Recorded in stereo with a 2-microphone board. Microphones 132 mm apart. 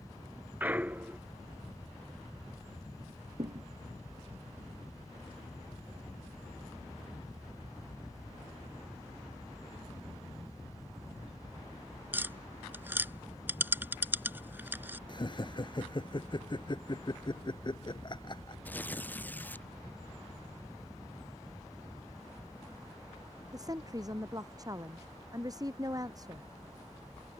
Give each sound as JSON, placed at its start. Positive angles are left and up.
{"t": 0.6, "sound": "a clunk", "side_deg": -15}
{"t": 3.4, "sound": "a thud", "side_deg": -60}
{"t": 12.1, "sound": "tapping", "side_deg": -15}
{"t": 15.1, "sound": "laughter", "side_deg": 40}
{"t": 18.6, "sound": "tearing paper", "side_deg": 15}
{"t": 23.5, "sound": "a woman speaking", "side_deg": -30}